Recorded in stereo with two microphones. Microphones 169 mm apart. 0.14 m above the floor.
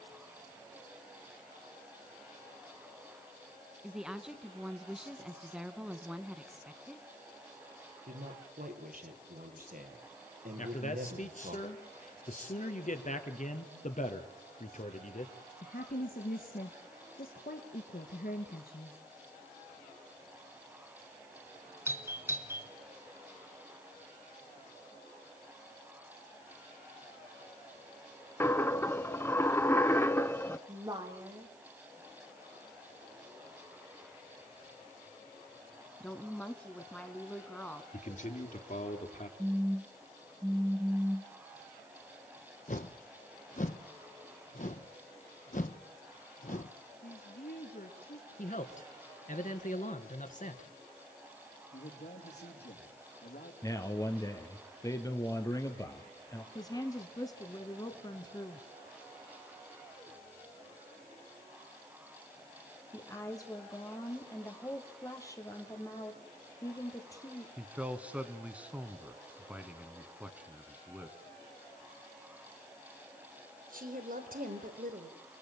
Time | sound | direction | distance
3.8 | a woman speaking | 5° right (ahead or behind) | 1.3 m
8.1 | a man speaking | 55° right (ahead or behind) | 4 m
10.6 | a man speaking | 45° left (ahead or behind) | 2.5 m
15.6 | a woman speaking | 60° left (ahead or behind) | 2 m
21.9 | a doorbell | 15° right (ahead or behind) | 2 m
28.4 | a dropped coin | 15° left (ahead or behind) | 0.7 m
30.7 | a woman speaking | 20° right (ahead or behind) | 6.5 m
36.0 | a woman speaking | 5° left (ahead or behind) | 1.2 m
37.9 | a man speaking | 50° left (ahead or behind) | 3 m
39.4 | a phone buzzing | 5° right (ahead or behind) | 1.0 m
42.7 | a whoosh | 50° left (ahead or behind) | 1.0 m
47.0 | a woman speaking | 65° left (ahead or behind) | 3 m
48.4 | a man speaking | 50° left (ahead or behind) | 2 m
51.7 | a man speaking | 75° left (ahead or behind) | 5.5 m
53.6 | a man speaking | 20° left (ahead or behind) | 2.5 m
56.5 | a woman speaking | 20° left (ahead or behind) | 1.4 m
62.9 | a woman speaking | 20° left (ahead or behind) | 4 m
67.6 | a man speaking | 10° right (ahead or behind) | 1.6 m
73.7 | a woman speaking | 55° right (ahead or behind) | 3 m